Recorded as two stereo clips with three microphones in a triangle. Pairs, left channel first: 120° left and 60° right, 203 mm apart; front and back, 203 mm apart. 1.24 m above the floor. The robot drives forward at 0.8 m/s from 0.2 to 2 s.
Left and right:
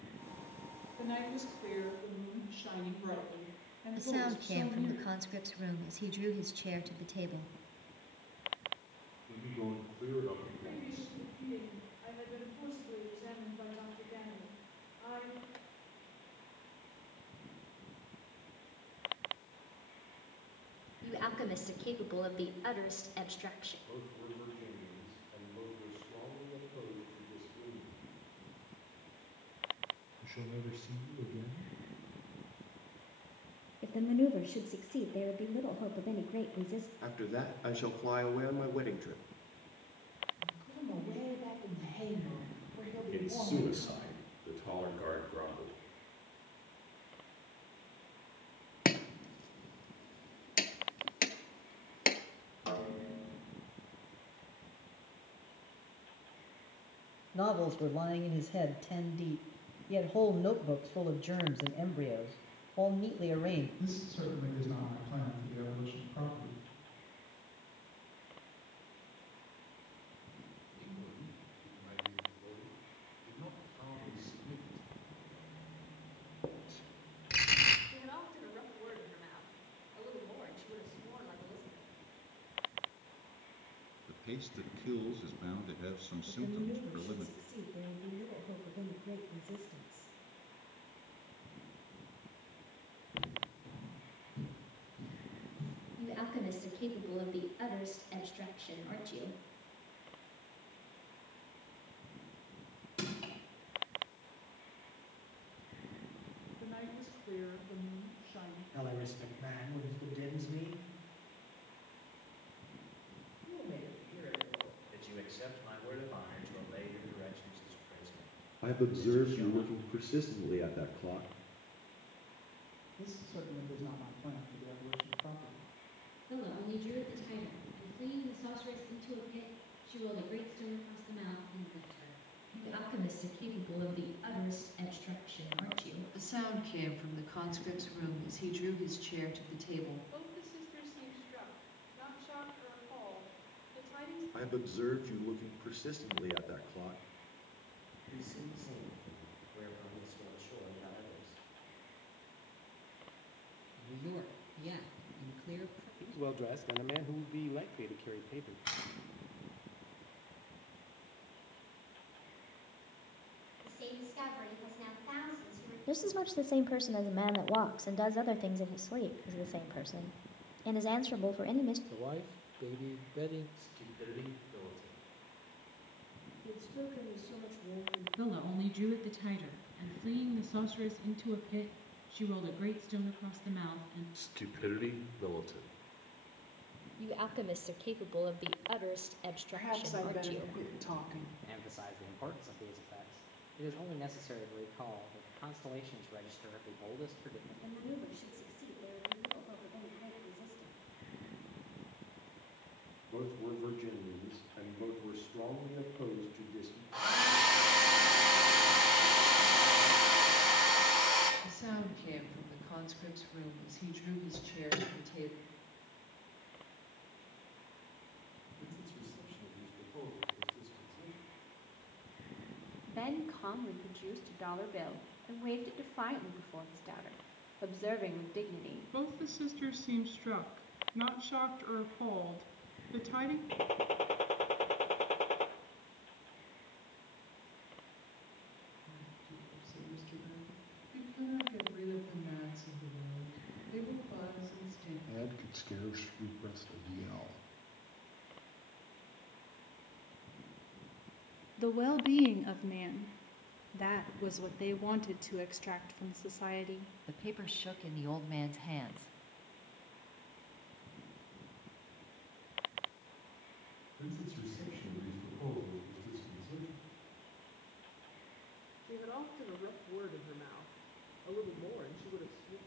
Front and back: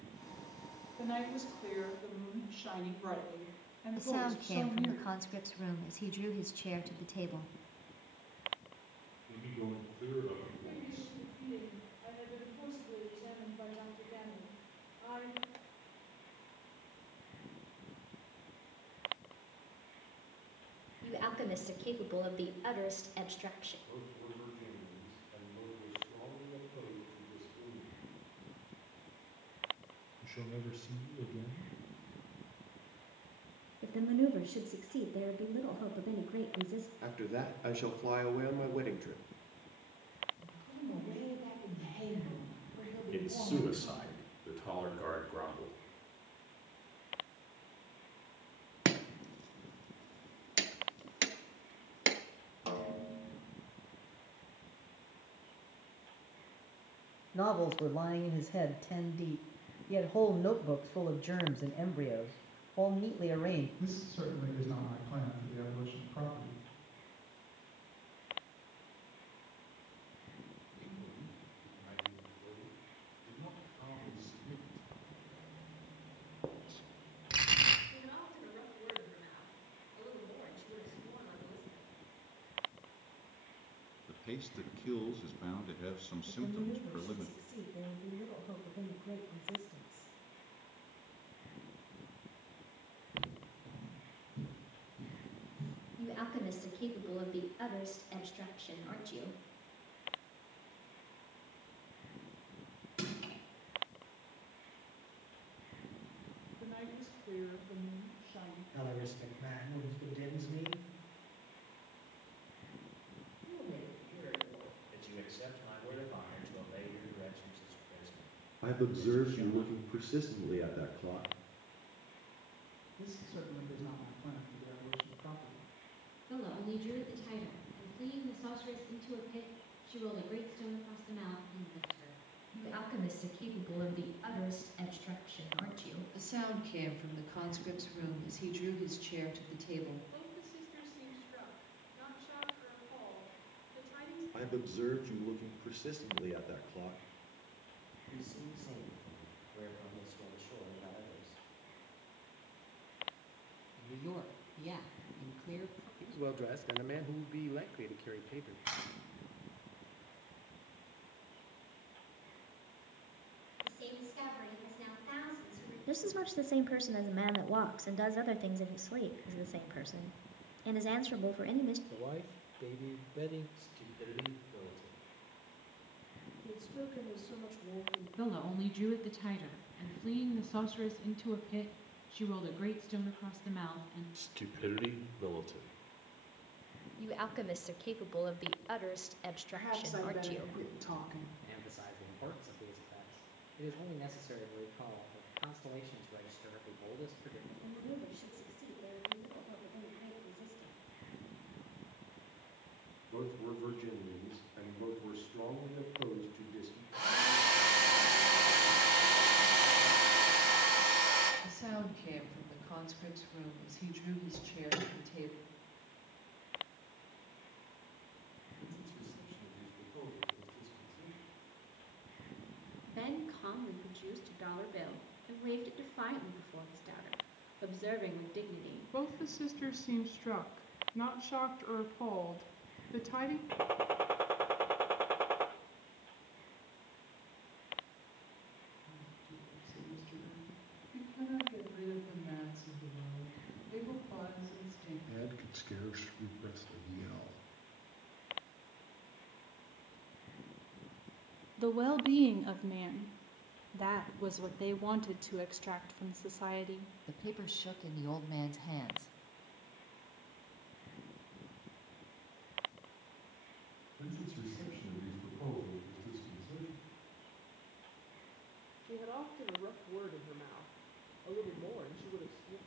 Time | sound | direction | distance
1.0 | a woman speaking | 80° left | 4 m
4.0 | a woman speaking | 75° right | 0.7 m
9.3 | a man speaking | 165° right | 3.5 m
10.6 | a woman speaking | 130° left | 7.5 m
15.6 | tapping | 125° left | 1.1 m
21.0 | a woman speaking | 125° left | 1.5 m
23.9 | a man speaking | 160° left | 6.5 m
30.2 | a man speaking | 90° right | 2.5 m
33.8 | a woman speaking | 175° left | 0.7 m
37.0 | a man speaking | 135° left | 0.9 m
40.4 | a woman speaking | 160° left | 7 m
43.1 | a man speaking | 85° left | 3 m
48.9 | chopping | 165° left | 0.5 m
52.7 | a snare drum | 120° left | 1.2 m
57.3 | a man speaking | 75° left | 0.6 m
63.8 | a man speaking | 105° left | 6 m
70.8 | a man speaking | 160° left | 4.5 m
74.9 | writing | 120° left | 0.8 m
77.9 | a woman speaking | 155° right | 5 m
84.1 | a man speaking | 85° right | 1.2 m
86.3 | a woman speaking | 110° right | 1.6 m
93.1 | footsteps | 160° left | 1.7 m
96.0 | a woman speaking | 85° left | 3.5 m
103.0 | crushing | 175° right | 4 m
106.6 | a woman speaking | 135° left | 1.2 m
108.7 | a man speaking | 150° left | 3 m
113.5 | a woman speaking | 130° left | 5.5 m
114.9 | a man speaking | 130° left | 6.5 m
118.6 | a man speaking | 155° left | 1.0 m
123.0 | a man speaking | straight behind | 2 m
126.3 | a woman speaking | 95° left | 5 m
132.5 | a woman speaking | 95° left | 6 m
136.1 | a woman speaking | 135° left | 2 m
140.1 | a woman speaking | 170° right | 5.5 m
144.3 | a man speaking | 125° left | 1.2 m
148.1 | a man speaking | 115° left | 2.5 m
153.8 | a man speaking | 95° right | 1.3 m
156.0 | a man speaking | 165° left | 0.7 m
158.7 | a camera shutter | 100° left | 2.5 m
163.6 | a woman speaking | 165° left | 7 m
165.9 | a woman speaking | 170° right | 0.7 m
171.9 | a man speaking | 125° right | 0.6 m
173.6 | a man speaking | 150° right | 3.5 m
176.4 | a woman speaking | 90° left | 4 m
178.2 | a woman speaking | 85° right | 1.0 m
184.2 | a man speaking | 130° left | 1.0 m
187.0 | a woman speaking | 90° right | 0.5 m
189.5 | a woman speaking | 160° left | 1.8 m
191.4 | a man speaking | 145° right | 0.9 m
197.5 | a woman speaking | 150° left | 3 m
203.1 | a man speaking | 155° left | 2.5 m
206.9 | a hair dryer | 150° right | 3 m
211.4 | a woman speaking | 105° left | 2.5 m
214.3 | an alarm | 130° right | 1.8 m
218.6 | a man speaking | 175° right | 7 m
222.9 | a woman speaking | 160° right | 1.4 m
228.9 | a woman speaking | 75° right | 0.8 m
233.5 | a gunshot | 105° left | 0.5 m
238.9 | a woman speaking | 100° left | 4 m
245.1 | a man speaking | 170° right | 1.3 m
251.6 | a woman speaking | 130° left | 0.5 m
257.1 | a woman speaking | 45° left | 0.6 m
264.0 | a man speaking | 115° left | 3.5 m
268.8 | a woman speaking | 115° left | 0.9 m